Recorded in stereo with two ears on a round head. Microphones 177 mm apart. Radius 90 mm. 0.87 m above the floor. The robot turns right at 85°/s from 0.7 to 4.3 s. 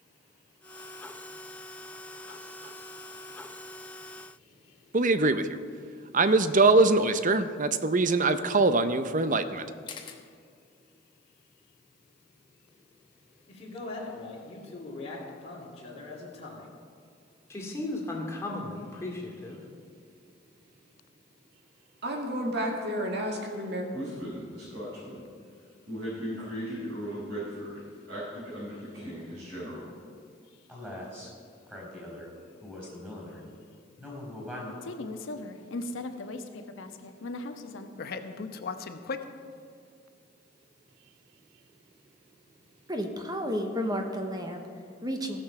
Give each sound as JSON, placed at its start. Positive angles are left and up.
{"t": 4.9, "sound": "a man speaking", "side_deg": -40, "distance_m": 0.5}
{"t": 9.9, "sound": "a camera shutter", "side_deg": 25, "distance_m": 1.0}
{"t": 13.5, "sound": "a man speaking", "side_deg": 35, "distance_m": 2.5}
{"t": 17.5, "sound": "a man speaking", "side_deg": 15, "distance_m": 2.0}
{"t": 22.0, "sound": "a woman speaking", "side_deg": -65, "distance_m": 2.0}
{"t": 23.9, "sound": "a man speaking", "side_deg": -60, "distance_m": 5.5}
{"t": 30.7, "sound": "a man speaking", "side_deg": -10, "distance_m": 4.0}
{"t": 34.8, "sound": "a woman speaking", "side_deg": 75, "distance_m": 1.0}
{"t": 38.0, "sound": "a man speaking", "side_deg": 55, "distance_m": 0.9}
{"t": 42.9, "sound": "a woman speaking", "side_deg": -20, "distance_m": 1.0}